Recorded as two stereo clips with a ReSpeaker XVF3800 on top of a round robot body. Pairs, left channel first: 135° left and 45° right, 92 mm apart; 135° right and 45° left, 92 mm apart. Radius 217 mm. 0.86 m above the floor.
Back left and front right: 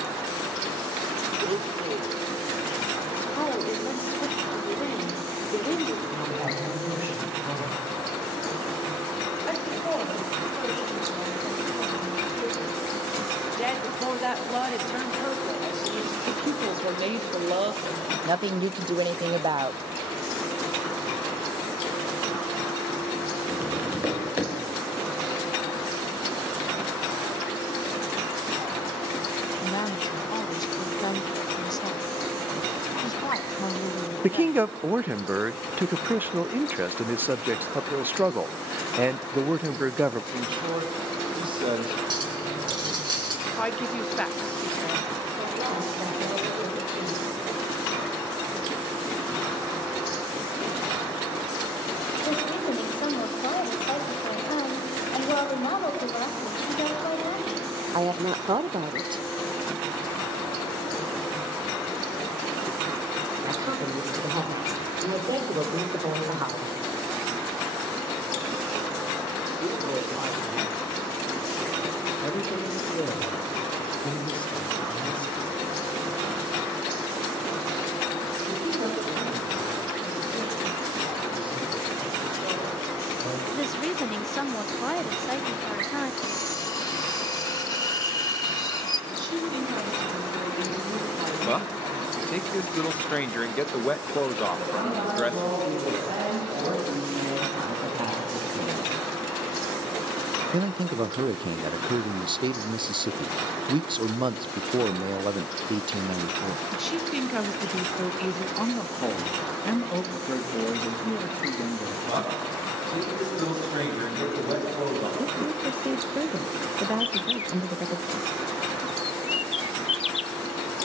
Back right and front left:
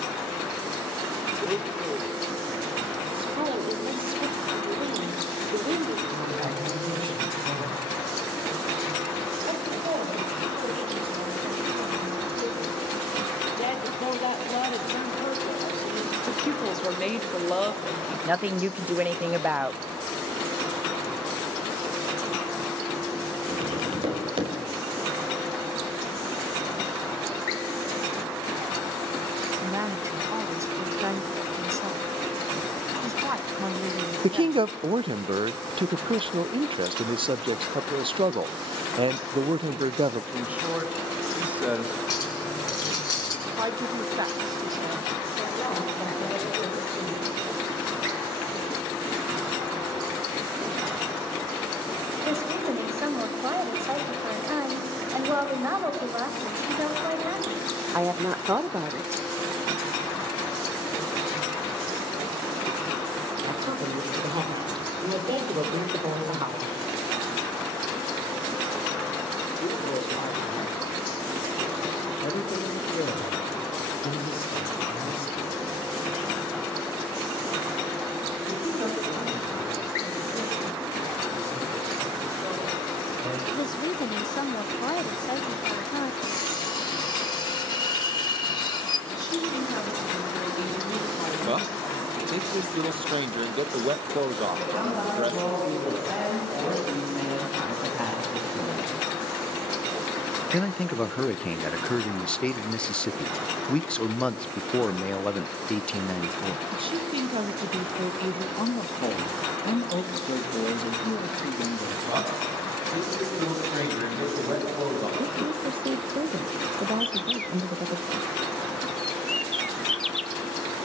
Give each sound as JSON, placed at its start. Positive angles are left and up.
{"t": 1.4, "sound": "a blender", "azimuth_deg": -35, "distance_m": 1.0}
{"t": 3.1, "sound": "a woman speaking", "azimuth_deg": 65, "distance_m": 3.5}
{"t": 6.1, "sound": "a woman speaking", "azimuth_deg": 25, "distance_m": 8.0}
{"t": 9.5, "sound": "a woman speaking", "azimuth_deg": 45, "distance_m": 6.5}
{"t": 13.6, "sound": "a woman speaking", "azimuth_deg": -140, "distance_m": 3.0}
{"t": 16.3, "sound": "a woman speaking", "azimuth_deg": -50, "distance_m": 2.5}
{"t": 18.2, "sound": "a woman speaking", "azimuth_deg": -25, "distance_m": 0.8}
{"t": 23.5, "sound": "tapping", "azimuth_deg": 25, "distance_m": 4.0}
{"t": 29.6, "sound": "a woman speaking", "azimuth_deg": 100, "distance_m": 1.5}
{"t": 34.2, "sound": "a man speaking", "azimuth_deg": 25, "distance_m": 0.6}
{"t": 40.3, "sound": "a man speaking", "azimuth_deg": -30, "distance_m": 1.7}
{"t": 42.1, "sound": "a clink", "azimuth_deg": -80, "distance_m": 6.5}
{"t": 43.5, "sound": "a woman speaking", "azimuth_deg": 60, "distance_m": 0.9}
{"t": 45.4, "sound": "a woman speaking", "azimuth_deg": -65, "distance_m": 4.0}
{"t": 52.2, "sound": "a woman speaking", "azimuth_deg": 105, "distance_m": 3.0}
{"t": 57.9, "sound": "a woman speaking", "azimuth_deg": -15, "distance_m": 0.8}
{"t": 63.4, "sound": "a woman speaking", "azimuth_deg": 5, "distance_m": 4.0}
{"t": 69.6, "sound": "a man speaking", "azimuth_deg": -110, "distance_m": 4.5}
{"t": 72.2, "sound": "a man speaking", "azimuth_deg": -150, "distance_m": 4.0}
{"t": 78.5, "sound": "a man speaking", "azimuth_deg": -15, "distance_m": 7.5}
{"t": 83.5, "sound": "a woman speaking", "azimuth_deg": -140, "distance_m": 1.0}
{"t": 86.2, "sound": "cutlery clinking", "azimuth_deg": -175, "distance_m": 4.5}
{"t": 89.1, "sound": "a woman speaking", "azimuth_deg": -85, "distance_m": 7.5}
{"t": 91.4, "sound": "a man speaking", "azimuth_deg": 60, "distance_m": 1.0}
{"t": 94.5, "sound": "a man speaking", "azimuth_deg": -35, "distance_m": 9.0}
{"t": 100.5, "sound": "a man speaking", "azimuth_deg": -60, "distance_m": 0.7}
{"t": 106.7, "sound": "a woman speaking", "azimuth_deg": 40, "distance_m": 1.6}
{"t": 108.6, "sound": "a man speaking", "azimuth_deg": -155, "distance_m": 2.0}
{"t": 112.0, "sound": "a man speaking", "azimuth_deg": -5, "distance_m": 9.5}
{"t": 115.2, "sound": "a woman speaking", "azimuth_deg": 25, "distance_m": 1.1}
{"t": 117.0, "sound": "a bird", "azimuth_deg": 145, "distance_m": 0.5}